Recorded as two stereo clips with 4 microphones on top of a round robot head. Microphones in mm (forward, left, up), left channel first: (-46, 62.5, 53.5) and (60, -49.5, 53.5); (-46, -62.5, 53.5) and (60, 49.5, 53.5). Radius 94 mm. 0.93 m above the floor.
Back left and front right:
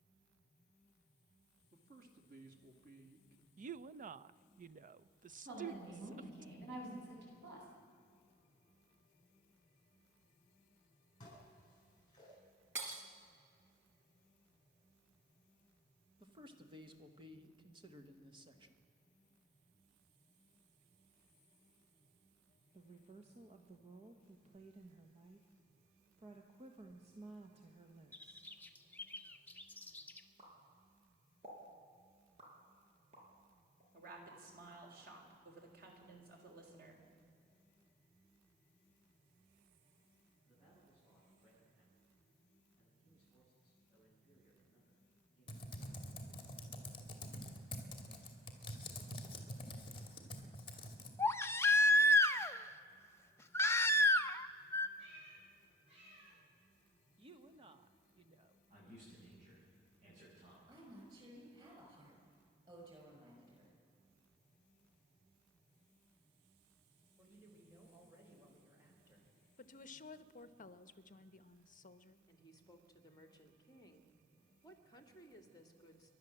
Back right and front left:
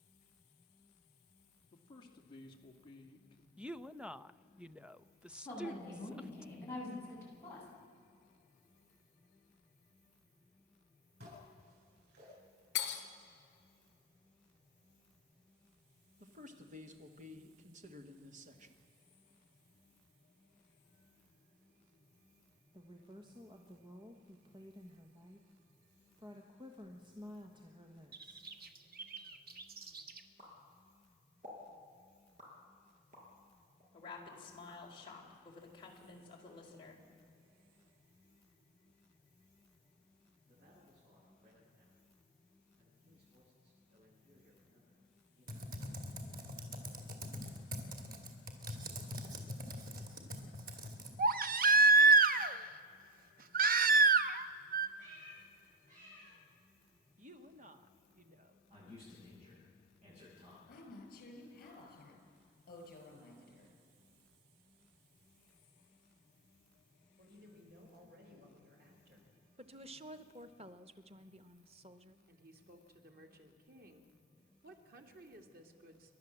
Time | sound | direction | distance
1.7 | a man speaking | 75° right | 2.5 m
3.6 | a woman speaking | 35° right | 0.7 m
5.5 | a woman speaking | 55° right | 8.5 m
11.2 | dishes clattering | 70° left | 9.5 m
12.8 | breaking glass | 120° right | 2.5 m
16.2 | a man speaking | 10° left | 1.9 m
22.7 | a woman speaking | 10° right | 1.5 m
28.1 | a bird | 55° left | 1.2 m
30.4 | a pop | 5° left | 4.5 m
33.9 | a woman speaking | 75° right | 4.5 m
40.5 | a man speaking | 35° left | 9.5 m
45.5 | typing on a keyboard | 75° left | 2.5 m
51.2 | a baby crying | 60° left | 0.8 m
55.0 | a cat meowing | 5° left | 8.5 m
57.2 | a woman speaking | 10° left | 1.5 m
58.7 | a man speaking | straight ahead | 8 m
60.7 | a woman speaking | 105° right | 7 m
67.2 | a man speaking | 30° left | 5 m
69.6 | a woman speaking | 100° left | 1.0 m
72.3 | a woman speaking | 65° left | 2.5 m